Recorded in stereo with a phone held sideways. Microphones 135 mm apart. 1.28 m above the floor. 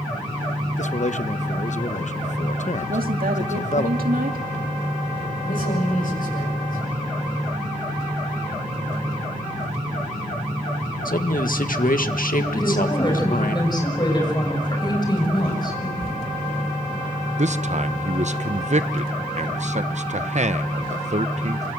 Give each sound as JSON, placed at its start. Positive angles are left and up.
{"t": 0.8, "sound": "a man speaking", "side_deg": 55, "distance_m": 1.0}
{"t": 2.9, "sound": "a woman speaking", "side_deg": -85, "distance_m": 2.5}
{"t": 5.5, "sound": "a man speaking", "side_deg": 75, "distance_m": 7.5}
{"t": 11.1, "sound": "a man speaking", "side_deg": 75, "distance_m": 1.8}
{"t": 12.6, "sound": "a woman speaking", "side_deg": 30, "distance_m": 6.0}
{"t": 16.0, "sound": "writing", "side_deg": -70, "distance_m": 3.5}
{"t": 17.4, "sound": "a man speaking", "side_deg": -55, "distance_m": 0.9}